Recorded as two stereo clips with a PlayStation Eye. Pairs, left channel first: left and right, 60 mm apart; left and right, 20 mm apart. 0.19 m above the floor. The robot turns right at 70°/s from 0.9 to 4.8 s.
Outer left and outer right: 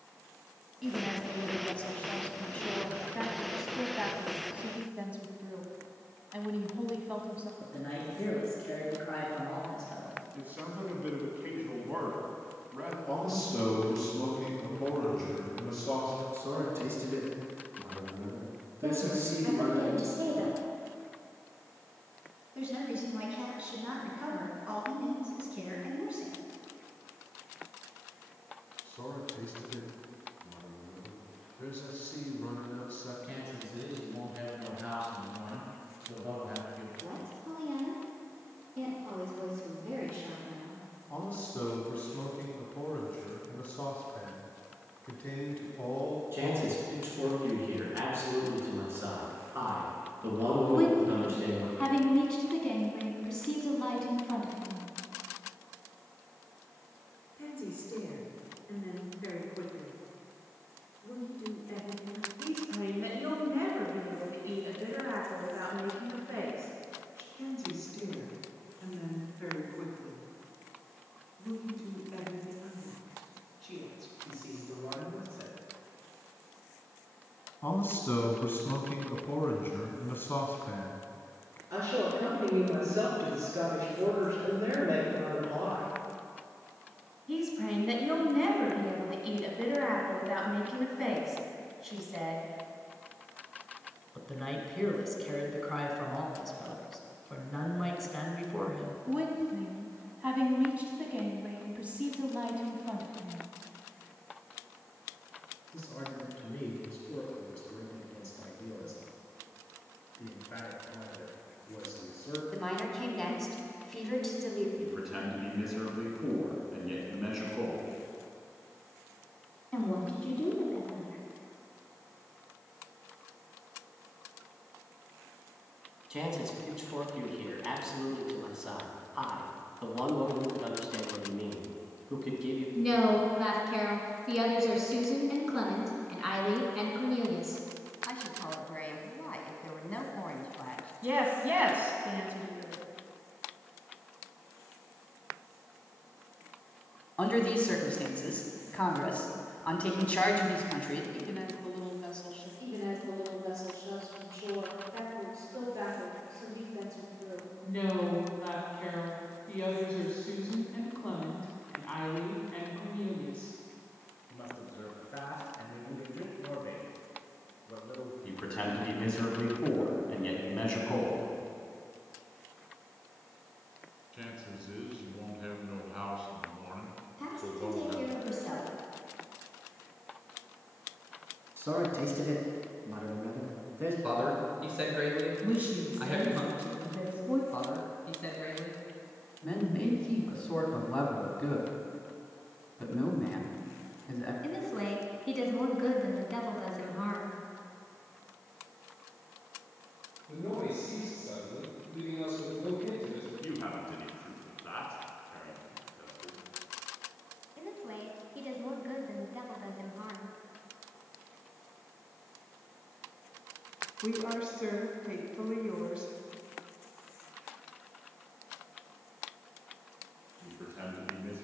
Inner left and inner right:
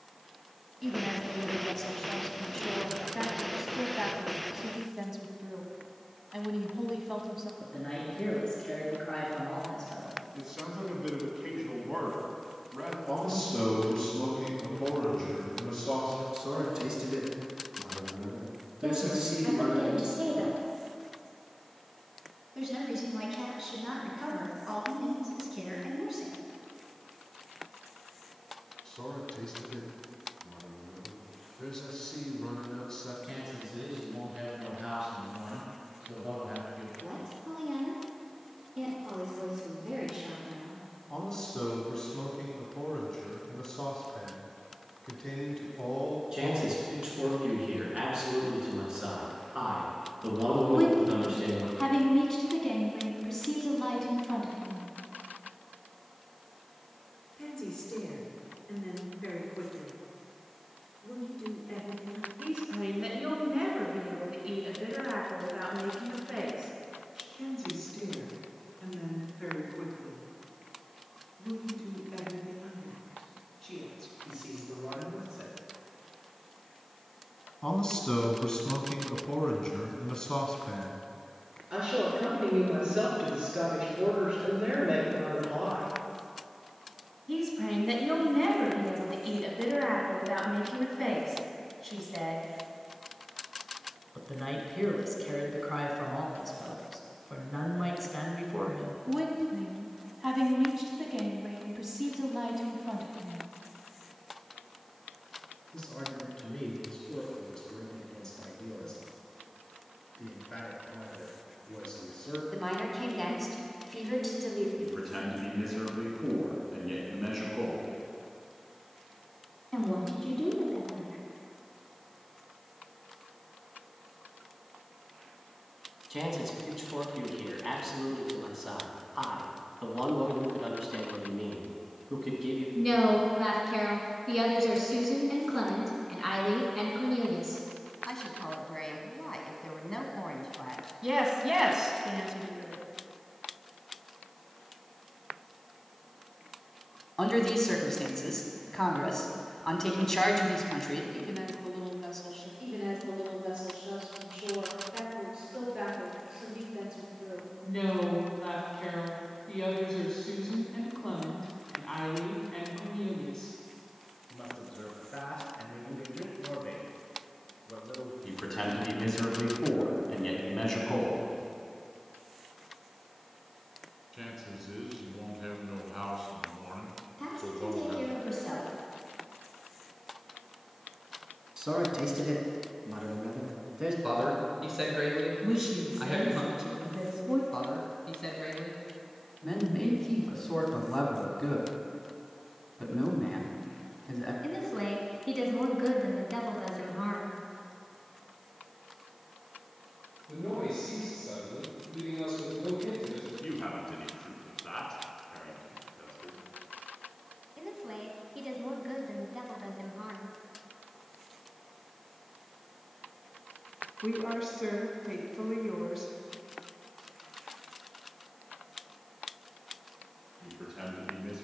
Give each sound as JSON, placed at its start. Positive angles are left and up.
{"t": 0.8, "sound": "a woman speaking", "side_deg": -5, "distance_m": 1.0}
{"t": 7.6, "sound": "a man speaking", "side_deg": 20, "distance_m": 1.7}
{"t": 10.3, "sound": "a man speaking", "side_deg": -30, "distance_m": 1.5}
{"t": 13.1, "sound": "a man speaking", "side_deg": 10, "distance_m": 3.5}
{"t": 16.3, "sound": "a man speaking", "side_deg": -45, "distance_m": 1.9}
{"t": 18.8, "sound": "a woman speaking", "side_deg": -60, "distance_m": 3.0}
{"t": 22.6, "sound": "a woman speaking", "side_deg": -25, "distance_m": 2.5}
{"t": 28.9, "sound": "a man speaking", "side_deg": 25, "distance_m": 1.4}
{"t": 33.2, "sound": "a man speaking", "side_deg": -30, "distance_m": 3.5}
{"t": 37.0, "sound": "a woman speaking", "side_deg": -50, "distance_m": 2.5}
{"t": 41.1, "sound": "a man speaking", "side_deg": 25, "distance_m": 1.2}
{"t": 46.3, "sound": "a man speaking", "side_deg": -40, "distance_m": 3.0}
{"t": 50.7, "sound": "a woman speaking", "side_deg": 15, "distance_m": 1.8}
{"t": 57.4, "sound": "a woman speaking", "side_deg": 25, "distance_m": 2.5}
{"t": 62.4, "sound": "a woman speaking", "side_deg": -50, "distance_m": 2.0}
{"t": 67.3, "sound": "a woman speaking", "side_deg": 5, "distance_m": 2.5}
{"t": 74.2, "sound": "a man speaking", "side_deg": -40, "distance_m": 3.0}
{"t": 77.6, "sound": "a man speaking", "side_deg": 40, "distance_m": 1.3}
{"t": 81.7, "sound": "a woman speaking", "side_deg": -65, "distance_m": 4.0}
{"t": 87.3, "sound": "a woman speaking", "side_deg": -5, "distance_m": 1.8}
{"t": 94.2, "sound": "a man speaking", "side_deg": 0, "distance_m": 1.3}
{"t": 99.0, "sound": "a woman speaking", "side_deg": -25, "distance_m": 1.3}
{"t": 105.7, "sound": "a man speaking", "side_deg": 20, "distance_m": 1.4}
{"t": 112.5, "sound": "a woman speaking", "side_deg": 5, "distance_m": 1.3}
{"t": 114.8, "sound": "a man speaking", "side_deg": -5, "distance_m": 1.8}
{"t": 119.7, "sound": "a woman speaking", "side_deg": 20, "distance_m": 1.3}
{"t": 126.1, "sound": "a man speaking", "side_deg": -10, "distance_m": 1.5}
{"t": 132.8, "sound": "a woman speaking", "side_deg": -5, "distance_m": 2.0}
{"t": 138.1, "sound": "a woman speaking", "side_deg": 25, "distance_m": 1.3}
{"t": 141.0, "sound": "a woman speaking", "side_deg": -30, "distance_m": 1.1}
{"t": 147.2, "sound": "a man speaking", "side_deg": 25, "distance_m": 1.0}
{"t": 151.1, "sound": "a woman speaking", "side_deg": 15, "distance_m": 1.1}
{"t": 152.6, "sound": "a woman speaking", "side_deg": -65, "distance_m": 3.5}
{"t": 157.6, "sound": "a woman speaking", "side_deg": 20, "distance_m": 1.3}
{"t": 164.3, "sound": "a man speaking", "side_deg": 40, "distance_m": 2.0}
{"t": 168.2, "sound": "a man speaking", "side_deg": 15, "distance_m": 1.7}
{"t": 174.1, "sound": "a man speaking", "side_deg": -15, "distance_m": 1.6}
{"t": 177.2, "sound": "a woman speaking", "side_deg": 0, "distance_m": 2.0}
{"t": 181.6, "sound": "a man speaking", "side_deg": -45, "distance_m": 1.5}
{"t": 184.0, "sound": "a man speaking", "side_deg": -25, "distance_m": 2.0}
{"t": 185.4, "sound": "a woman speaking", "side_deg": -25, "distance_m": 1.3}
{"t": 187.5, "sound": "a man speaking", "side_deg": 30, "distance_m": 1.5}
{"t": 189.4, "sound": "a man speaking", "side_deg": 15, "distance_m": 1.3}
{"t": 194.4, "sound": "a woman speaking", "side_deg": 5, "distance_m": 1.6}
{"t": 200.3, "sound": "a man speaking", "side_deg": 35, "distance_m": 3.5}
{"t": 203.4, "sound": "a man speaking", "side_deg": 25, "distance_m": 2.0}
{"t": 207.6, "sound": "a woman speaking", "side_deg": -30, "distance_m": 1.2}
{"t": 214.0, "sound": "a woman speaking", "side_deg": -20, "distance_m": 1.4}
{"t": 220.4, "sound": "a man speaking", "side_deg": -35, "distance_m": 2.5}